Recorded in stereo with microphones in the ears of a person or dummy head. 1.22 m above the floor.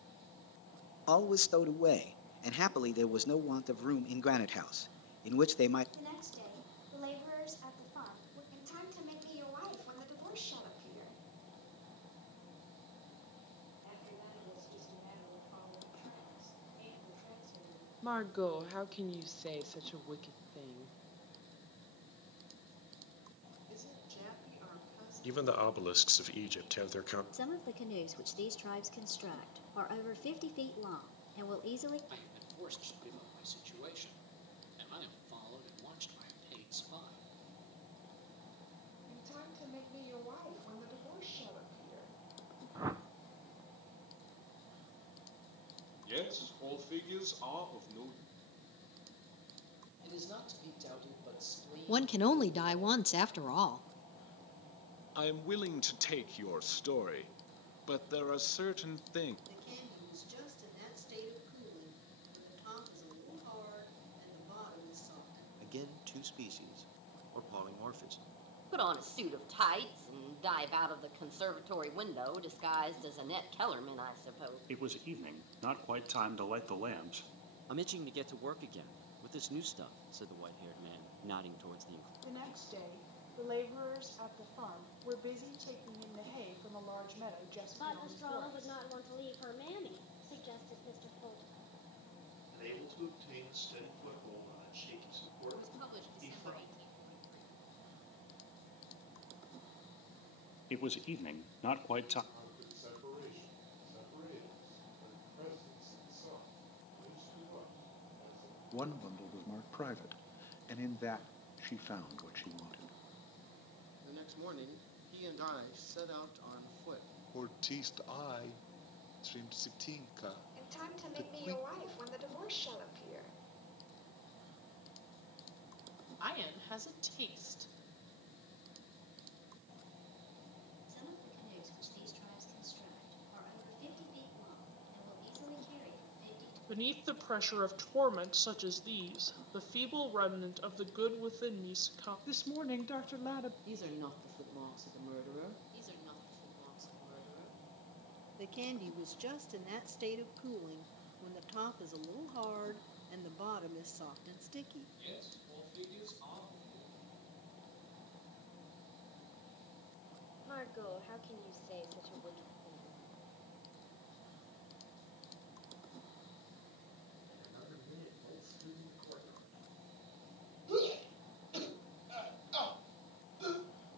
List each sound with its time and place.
1.1 s a man speaking: 75° left (ahead or behind), 0.6 m
6.0 s a woman speaking: 65° right (ahead or behind), 3.5 m
8.5 s a woman speaking: 80° right, 6 m
13.8 s a woman speaking: 75° right (ahead or behind), 6.5 m
18.0 s a woman speaking: 5° right (ahead or behind), 0.8 m
23.7 s a woman speaking: 75° right (ahead or behind), 5 m
25.2 s a man speaking: 70° left (ahead or behind), 1.0 m
27.3 s a woman speaking: 80° left, 0.9 m
32.1 s a man speaking: 45° right (ahead or behind), 3.5 m
39.1 s a woman speaking: 20° right (ahead or behind), 4.5 m
42.8 s a whoosh: 20° right (ahead or behind), 0.5 m
46.1 s a man speaking: 20° right (ahead or behind), 3 m
50.0 s a man speaking: 40° right (ahead or behind), 6.5 m
51.9 s a woman speaking: 30° left (ahead or behind), 0.6 m
55.1 s a man speaking: 70° left (ahead or behind), 0.6 m
59.5 s a woman speaking: 65° right (ahead or behind), 5.5 m
65.6 s a man speaking: 75° right (ahead or behind), 0.9 m
68.7 s a woman speaking: 25° right (ahead or behind), 1.0 m
74.7 s a man speaking: 40° right (ahead or behind), 1.3 m
77.7 s a man speaking: 60° right (ahead or behind), 0.6 m
82.2 s a woman speaking: 20° right (ahead or behind), 4 m
87.7 s a woman speaking: 25° left (ahead or behind), 1.7 m
92.5 s a man speaking: 60° right (ahead or behind), 9.5 m
95.5 s a woman speaking: 75° right (ahead or behind), 1.3 m
100.7 s a man speaking: 35° left (ahead or behind), 0.9 m
102.3 s a man speaking: 40° right (ahead or behind), 4.5 m
108.7 s a man speaking: 10° left (ahead or behind), 1.1 m
114.0 s a man speaking: 75° right (ahead or behind), 1.8 m
117.3 s a man speaking: 25° left (ahead or behind), 1.1 m
120.5 s a woman speaking: 5° right (ahead or behind), 4.5 m
126.2 s a woman speaking: 15° right (ahead or behind), 1.9 m
130.9 s a woman speaking: 55° right (ahead or behind), 9.5 m
136.7 s a woman speaking: 25° right (ahead or behind), 0.9 m
142.3 s a woman speaking: 15° left (ahead or behind), 1.5 m
143.7 s a woman speaking: 65° right (ahead or behind), 1.3 m
145.7 s a woman speaking: 75° right (ahead or behind), 3 m
148.4 s a woman speaking: 35° right (ahead or behind), 0.6 m
155.0 s a man speaking: 35° right (ahead or behind), 8 m
160.5 s a woman speaking: 5° left (ahead or behind), 2 m
167.3 s a man speaking: 65° right (ahead or behind), 8.5 m
170.7 s a shout: 35° right (ahead or behind), 8 m